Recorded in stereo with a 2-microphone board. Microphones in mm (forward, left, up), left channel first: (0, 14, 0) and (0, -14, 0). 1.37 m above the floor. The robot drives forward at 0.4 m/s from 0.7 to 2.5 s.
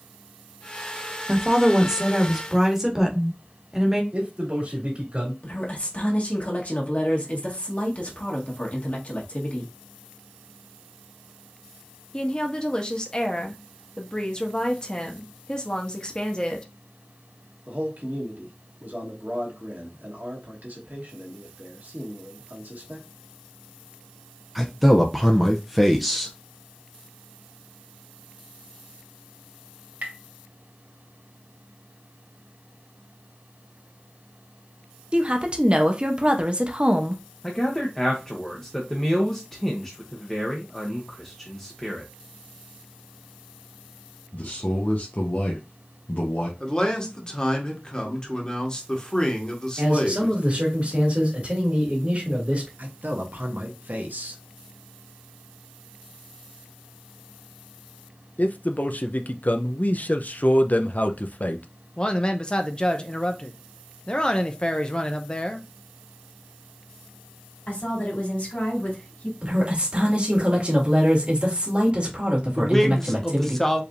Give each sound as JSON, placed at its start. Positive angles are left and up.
{"t": 1.3, "sound": "a woman speaking", "side_deg": -20, "distance_m": 0.8}
{"t": 4.1, "sound": "a man speaking", "side_deg": -45, "distance_m": 2.5}
{"t": 5.4, "sound": "a woman speaking", "side_deg": 55, "distance_m": 1.7}
{"t": 12.1, "sound": "a woman speaking", "side_deg": 30, "distance_m": 1.1}
{"t": 17.7, "sound": "a man speaking", "side_deg": -75, "distance_m": 1.9}
{"t": 24.6, "sound": "a man speaking", "side_deg": 0, "distance_m": 0.5}
{"t": 30.0, "sound": "tapping", "side_deg": -65, "distance_m": 1.6}
{"t": 35.1, "sound": "a woman speaking", "side_deg": -40, "distance_m": 0.8}
{"t": 37.4, "sound": "a man speaking", "side_deg": 10, "distance_m": 1.0}
{"t": 44.3, "sound": "a man speaking", "side_deg": 85, "distance_m": 0.9}
{"t": 46.6, "sound": "a man speaking", "side_deg": 30, "distance_m": 1.4}
{"t": 49.8, "sound": "a man speaking", "side_deg": -45, "distance_m": 2.0}
{"t": 52.8, "sound": "a man speaking", "side_deg": -80, "distance_m": 1.1}
{"t": 58.4, "sound": "a man speaking", "side_deg": 65, "distance_m": 0.6}
{"t": 62.0, "sound": "a man speaking", "side_deg": 30, "distance_m": 0.6}
{"t": 67.7, "sound": "a woman speaking", "side_deg": 65, "distance_m": 2.5}
{"t": 69.4, "sound": "a woman speaking", "side_deg": -45, "distance_m": 2.0}
{"t": 72.6, "sound": "a man speaking", "side_deg": 10, "distance_m": 0.8}